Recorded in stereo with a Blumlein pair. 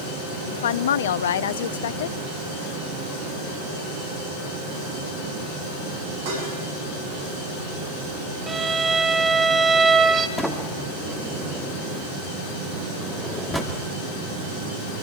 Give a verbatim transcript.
Finding money all right, as you expected?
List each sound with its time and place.
0.5 s a woman speaking: 60° left, 0.5 m
6.2 s dishes clattering: 55° right, 6.5 m
8.5 s a violin: 15° right, 1.6 m
10.4 s a sliding door: 5° left, 3 m